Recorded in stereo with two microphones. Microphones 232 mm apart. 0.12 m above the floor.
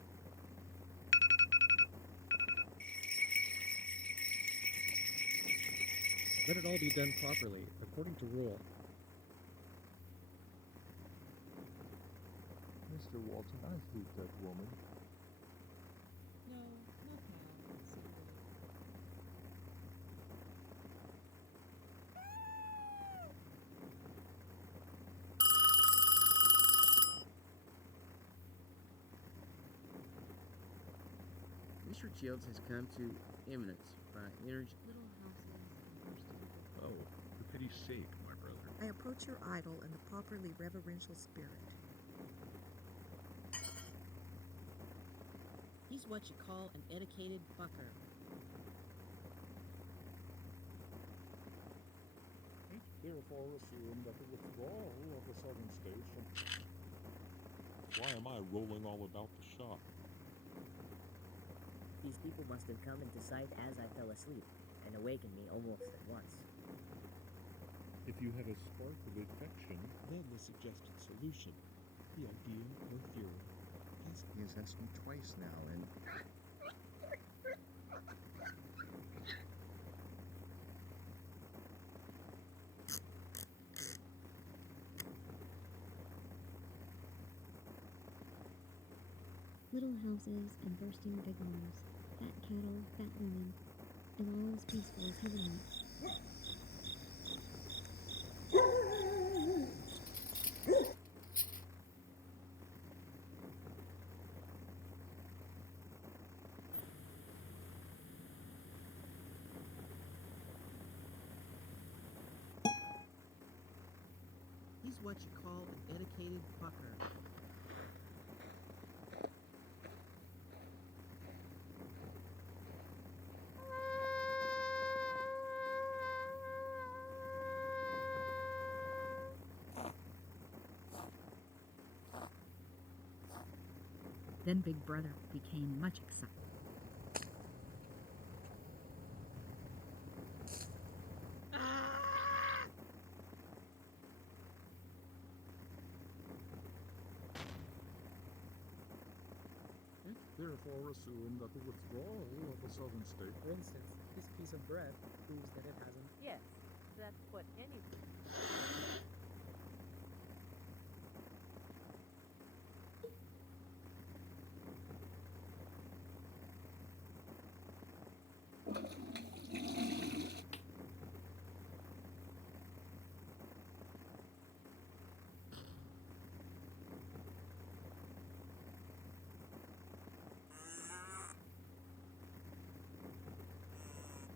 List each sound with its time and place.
1.1 s an alarm: 55° left (ahead or behind)
2.8 s a bell: 5° left (ahead or behind)
6.5 s a man speaking: 25° right (ahead or behind)
12.9 s a man speaking: 20° left (ahead or behind)
16.5 s a woman speaking: 50° right (ahead or behind)
22.1 s a scream: 40° right (ahead or behind)
25.4 s a phone ringing: 20° right (ahead or behind)
31.8 s a man speaking: centre (ahead or behind)
34.8 s a woman speaking: 80° right
36.8 s a man speaking: 70° left (ahead or behind)
38.8 s a woman speaking: 15° right (ahead or behind)
43.5 s dishes clattering: 5° left (ahead or behind)
45.9 s a man speaking: 20° right (ahead or behind)
52.7 s a man speaking: 30° left (ahead or behind)
56.4 s a camera shutter: 70° left (ahead or behind)
58.0 s a man speaking: 25° left (ahead or behind)
62.0 s a man speaking: 60° left (ahead or behind)
65.8 s a cowbell: 5° right (ahead or behind)
68.1 s a man speaking: 45° right (ahead or behind)
70.0 s a man speaking: 65° left (ahead or behind)
74.3 s a man speaking: 55° right (ahead or behind)
76.0 s a squeak: 50° right (ahead or behind)
82.9 s tape being pulled: 15° left (ahead or behind)
89.7 s a woman speaking: 30° left (ahead or behind)
94.7 s a dog barking: 45° left (ahead or behind)
100.1 s cutlery clinking: 35° left (ahead or behind)
106.7 s a hiss: 60° left (ahead or behind)
112.7 s a guitar: 20° left (ahead or behind)
114.8 s a man speaking: 20° left (ahead or behind)
117.0 s footsteps: 75° right (ahead or behind); by 124.4 s 40° right (ahead or behind)
123.6 s a trumpet: 5° left (ahead or behind)
129.7 s footsteps: 25° left (ahead or behind); by 133.5 s 20° left (ahead or behind)
134.4 s a woman speaking: 5° right (ahead or behind)
136.4 s a splash: 35° right (ahead or behind)
141.5 s a scream: 60° right (ahead or behind)
147.3 s an explosion: centre (ahead or behind)
150.0 s a man speaking: 20° left (ahead or behind)
153.4 s a man speaking: 60° right (ahead or behind)
156.2 s a woman speaking: 10° right (ahead or behind)
157.9 s a hiss: 65° right (ahead or behind)
163.0 s a cowbell: 25° right (ahead or behind)
168.7 s a toilet flushing: 45° right (ahead or behind)
170.5 s a snare drum: 30° left (ahead or behind)
175.5 s an explosion: 70° right (ahead or behind)
180.5 s a squeak: 10° right (ahead or behind)